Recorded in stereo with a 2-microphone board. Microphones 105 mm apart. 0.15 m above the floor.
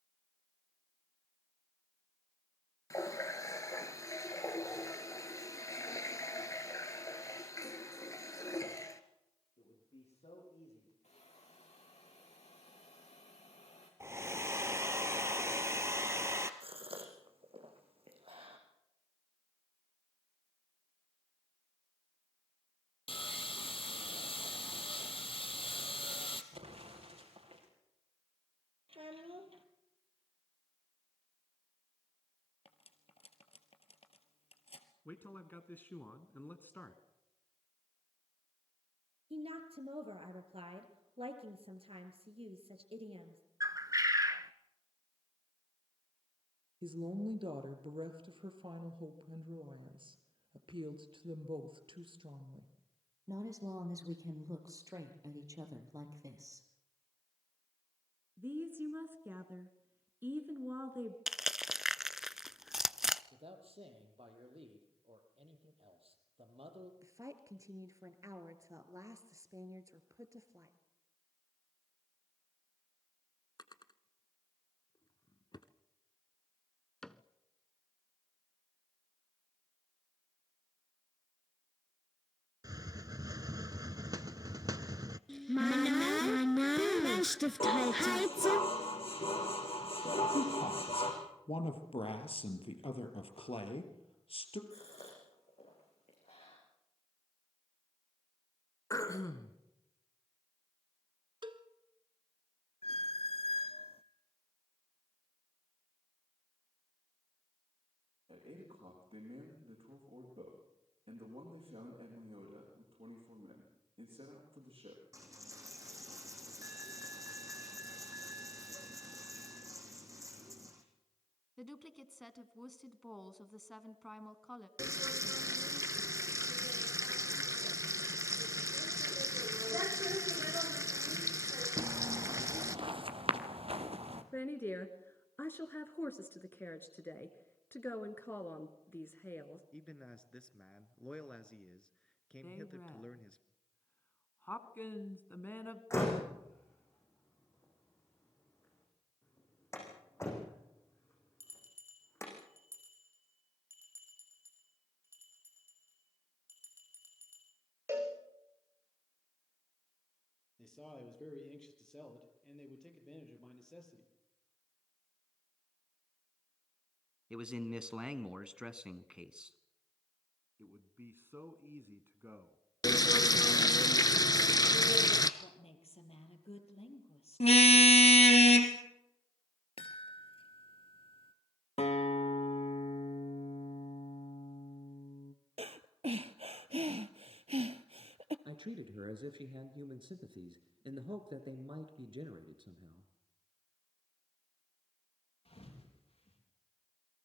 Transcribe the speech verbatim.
Mommy? Wait till I've got this shoe on, and let's start. He knocked him over, I replied, liking sometimes to use such idioms. His lonely daughter, bereft of her final hope and reliance, appealed to them both too strongly. Not as long as we can look straight at each other like this. These you must gather, even while they... Without saying, by your leave, or anything else, the mother... The fight continued for an hour till at last the Spaniards were put to flight. One of brass and the other of clay stood. At eight o'clock, they manned the twelve-oared boat, and the one they found at Mayotta with twenty-four men, and set out for the ship. The duplicate set of worsted balls of the seven primal colors. Fanny dear, I shall have horses to the carriage today, to go and call on these Hales. Even as this man, loyal as he is, came they hither ran. to learn his... Hopkins, the man of... They saw I was very anxious to sell it, and they would take advantage of my necessity. It was in Miss Langmore's dressing case. It would be so easy to go. What makes a man a good linguist? I treated her as if she had human sympathies, in the hope that they might be generated somehow.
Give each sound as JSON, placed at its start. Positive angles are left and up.
{"t": 2.9, "sound": "a running tap", "side_deg": 30, "distance_m": 1.7}
{"t": 9.6, "sound": "a man speaking", "side_deg": 80, "distance_m": 9.0}
{"t": 11.0, "sound": "a hiss", "side_deg": 85, "distance_m": 7.0}
{"t": 14.0, "sound": "a hair dryer", "side_deg": -25, "distance_m": 1.6}
{"t": 16.6, "sound": "a gasp", "side_deg": -60, "distance_m": 3.5}
{"t": 23.1, "sound": "sawing", "side_deg": 60, "distance_m": 2.0}
{"t": 26.5, "sound": "an explosion", "side_deg": -70, "distance_m": 7.0}
{"t": 28.9, "sound": "a child speaking", "side_deg": -60, "distance_m": 3.0}
{"t": 32.6, "sound": "cutlery clinking", "side_deg": 70, "distance_m": 2.0}
{"t": 35.0, "sound": "a man speaking", "side_deg": 20, "distance_m": 1.5}
{"t": 39.3, "sound": "a woman speaking", "side_deg": -65, "distance_m": 3.5}
{"t": 43.6, "sound": "a bird", "side_deg": -35, "distance_m": 0.9}
{"t": 46.8, "sound": "a woman speaking", "side_deg": -55, "distance_m": 3.0}
{"t": 53.3, "sound": "a woman speaking", "side_deg": -30, "distance_m": 3.5}
{"t": 58.4, "sound": "a woman speaking", "side_deg": -20, "distance_m": 2.0}
{"t": 61.3, "sound": "crushing", "side_deg": -5, "distance_m": 0.5}
{"t": 63.3, "sound": "a man speaking", "side_deg": -65, "distance_m": 4.0}
{"t": 67.0, "sound": "a woman speaking", "side_deg": -30, "distance_m": 2.5}
{"t": 73.6, "sound": "a drawer", "side_deg": 45, "distance_m": 1.0}
{"t": 77.0, "sound": "a cupboard door", "side_deg": 5, "distance_m": 0.9}
{"t": 82.6, "sound": "a hiss", "side_deg": -35, "distance_m": 0.6}
{"t": 85.3, "sound": "a cupboard door", "side_deg": 5, "distance_m": 0.6}
{"t": 87.6, "sound": "dishes clattering", "side_deg": 65, "distance_m": 5.5}
{"t": 90.3, "sound": "a woman speaking", "side_deg": 65, "distance_m": 3.5}
{"t": 94.7, "sound": "a gasp", "side_deg": 80, "distance_m": 8.0}
{"t": 98.9, "sound": "throat clearing", "side_deg": 30, "distance_m": 2.0}
{"t": 101.4, "sound": "a cowbell", "side_deg": -50, "distance_m": 1.3}
{"t": 102.8, "sound": "a squeak", "side_deg": 65, "distance_m": 0.7}
{"t": 108.3, "sound": "a man speaking", "side_deg": -70, "distance_m": 8.5}
{"t": 115.1, "sound": "a dropped coin", "side_deg": -30, "distance_m": 3.5}
{"t": 121.6, "sound": "a woman speaking", "side_deg": 0, "distance_m": 1.4}
{"t": 124.8, "sound": "frying", "side_deg": -30, "distance_m": 1.0}
{"t": 131.8, "sound": "footsteps", "side_deg": -40, "distance_m": 1.9}
{"t": 134.3, "sound": "a woman speaking", "side_deg": 20, "distance_m": 2.0}
{"t": 139.7, "sound": "a man speaking", "side_deg": 10, "distance_m": 1.7}
{"t": 142.4, "sound": "a woman speaking", "side_deg": 20, "distance_m": 1.6}
{"t": 145.9, "sound": "a door slam", "side_deg": 25, "distance_m": 7.5}
{"t": 151.4, "sound": "a bell", "side_deg": -20, "distance_m": 4.5}
{"t": 157.9, "sound": "a cowbell", "side_deg": -25, "distance_m": 5.0}
{"t": 160.6, "sound": "a man speaking", "side_deg": 5, "distance_m": 4.5}
{"t": 167.3, "sound": "a man speaking", "side_deg": -10, "distance_m": 1.1}
{"t": 170.6, "sound": "a man speaking", "side_deg": -20, "distance_m": 1.5}
{"t": 172.8, "sound": "frying", "side_deg": 40, "distance_m": 1.1}
{"t": 175.4, "sound": "a woman speaking", "side_deg": 70, "distance_m": 4.5}
{"t": 177.4, "sound": "a car horn", "side_deg": 75, "distance_m": 2.5}
{"t": 179.8, "sound": "a chime", "side_deg": 60, "distance_m": 1.5}
{"t": 181.8, "sound": "a guitar", "side_deg": 75, "distance_m": 2.0}
{"t": 185.6, "sound": "breathing", "side_deg": -75, "distance_m": 0.8}
{"t": 188.4, "sound": "a man speaking", "side_deg": -50, "distance_m": 1.9}
{"t": 195.4, "sound": "a thud", "side_deg": 70, "distance_m": 9.5}